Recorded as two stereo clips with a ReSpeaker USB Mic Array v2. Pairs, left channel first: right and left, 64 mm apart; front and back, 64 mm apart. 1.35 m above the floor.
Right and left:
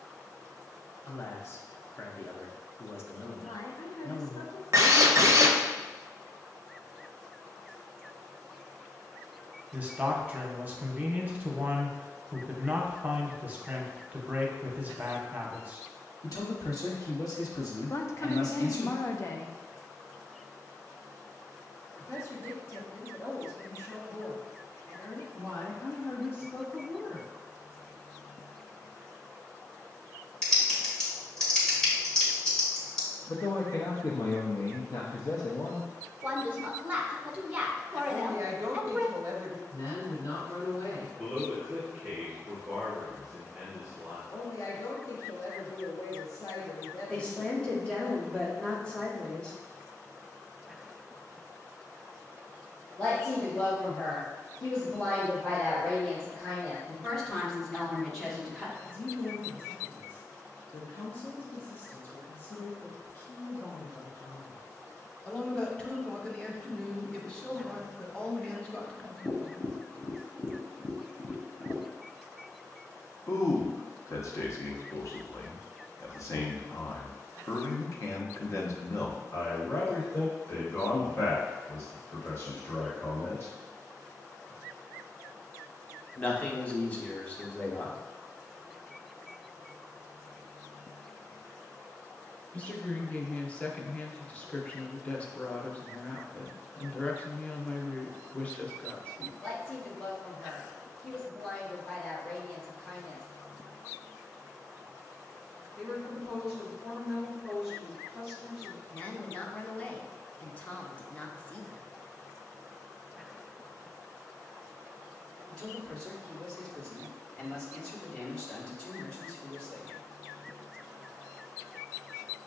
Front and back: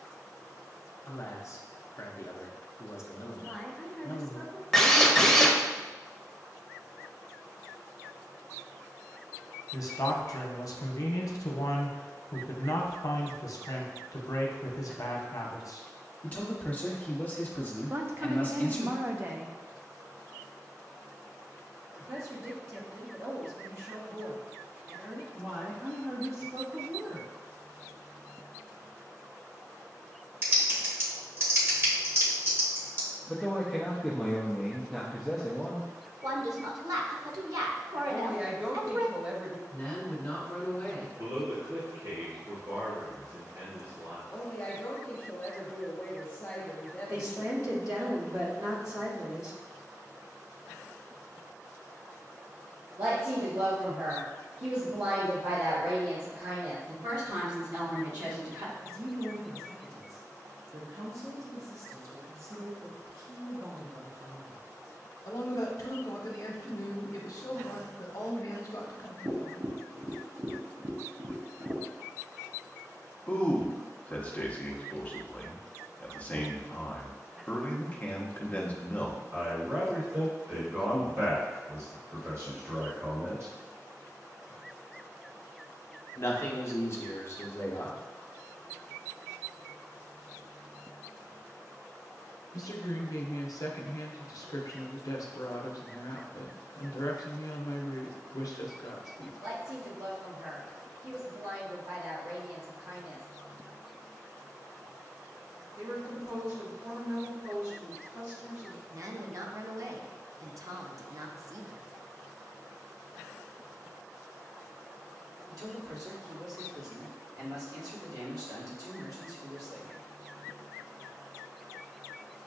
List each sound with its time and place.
1.1 s a man speaking: 40° right, 0.6 m
3.4 s a woman speaking: 85° right, 0.7 m
4.7 s a drill: 85° left, 0.5 m
9.7 s a man speaking: 25° left, 0.7 m
16.2 s a man speaking: 65° right, 1.2 m
17.9 s a woman speaking: 130° right, 0.6 m
21.9 s a woman speaking: 140° right, 1.2 m
25.3 s a woman speaking: 145° right, 1.7 m
30.4 s typing on a keyboard: 160° right, 1.3 m
33.3 s a man speaking: 85° right, 0.6 m
36.2 s a woman speaking: 155° left, 0.8 m
38.1 s a woman speaking: 110° left, 0.7 m
39.7 s a woman speaking: 75° right, 1.1 m
41.2 s a man speaking: 175° left, 1.2 m
44.3 s a woman speaking: 60° right, 0.8 m
47.1 s a woman speaking: 165° right, 1.3 m
53.0 s a woman speaking: 170° right, 1.2 m
56.8 s a woman speaking: 175° right, 1.6 m
58.9 s a woman speaking: 145° right, 1.0 m
65.2 s a man speaking: 15° right, 0.9 m
69.2 s tapping: 145° right, 0.6 m
73.3 s a man speaking: 65° right, 0.8 m
79.3 s a man speaking: 135° right, 1.4 m
86.2 s a man speaking: 25° right, 0.7 m
92.5 s a woman speaking: 20° right, 0.7 m
99.4 s a woman speaking: 165° right, 1.4 m
105.8 s a woman speaking: 170° left, 1.8 m
108.9 s a woman speaking: 155° right, 0.6 m
115.5 s a man speaking: 165° right, 1.7 m